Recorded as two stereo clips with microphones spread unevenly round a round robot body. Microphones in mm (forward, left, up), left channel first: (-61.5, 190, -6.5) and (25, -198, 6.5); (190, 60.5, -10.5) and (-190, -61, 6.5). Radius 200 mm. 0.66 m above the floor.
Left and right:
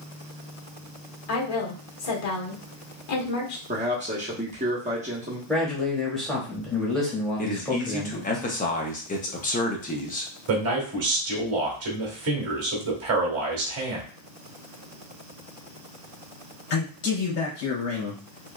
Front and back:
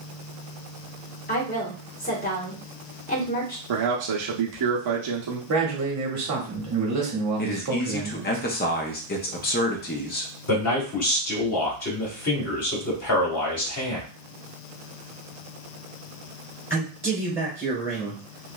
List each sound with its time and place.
1.3 s a woman speaking: 85° left, 1.7 m
3.7 s a man speaking: 150° right, 0.8 m
5.5 s a man speaking: 170° right, 1.3 m
7.4 s a man speaking: 55° left, 0.6 m
10.5 s a man speaking: 25° right, 1.2 m
16.7 s a man speaking: 115° left, 2 m